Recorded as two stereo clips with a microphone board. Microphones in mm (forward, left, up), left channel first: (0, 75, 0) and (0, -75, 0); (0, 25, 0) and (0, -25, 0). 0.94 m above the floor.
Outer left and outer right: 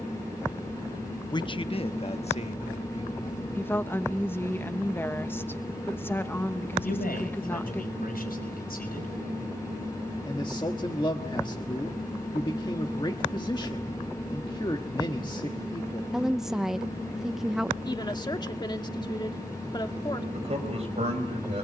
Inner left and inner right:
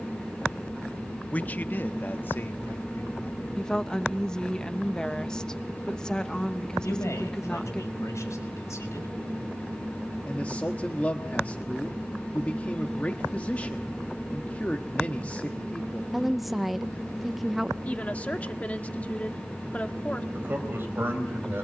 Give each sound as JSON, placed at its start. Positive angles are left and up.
{"t": 1.3, "sound": "a man speaking", "side_deg": 30, "distance_m": 0.6}
{"t": 3.5, "sound": "a woman speaking", "side_deg": 15, "distance_m": 1.0}
{"t": 6.8, "sound": "a man speaking", "side_deg": 85, "distance_m": 5.5}
{"t": 10.3, "sound": "a man speaking", "side_deg": 30, "distance_m": 1.2}
{"t": 16.1, "sound": "a woman speaking", "side_deg": -5, "distance_m": 0.5}
{"t": 17.8, "sound": "a woman speaking", "side_deg": 30, "distance_m": 1.5}
{"t": 20.3, "sound": "a man speaking", "side_deg": -45, "distance_m": 5.0}